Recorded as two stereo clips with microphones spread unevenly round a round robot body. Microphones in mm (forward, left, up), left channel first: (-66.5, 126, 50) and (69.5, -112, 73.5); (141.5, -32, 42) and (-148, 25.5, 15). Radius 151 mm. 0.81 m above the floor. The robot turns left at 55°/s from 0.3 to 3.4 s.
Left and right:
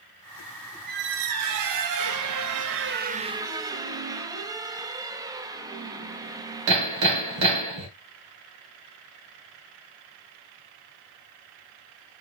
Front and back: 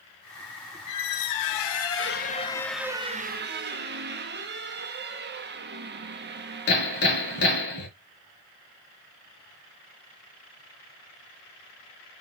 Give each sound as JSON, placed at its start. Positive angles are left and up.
{"t": 0.9, "sound": "a squeak", "azimuth_deg": 0, "distance_m": 0.6}
{"t": 6.7, "sound": "hammering", "azimuth_deg": -65, "distance_m": 1.6}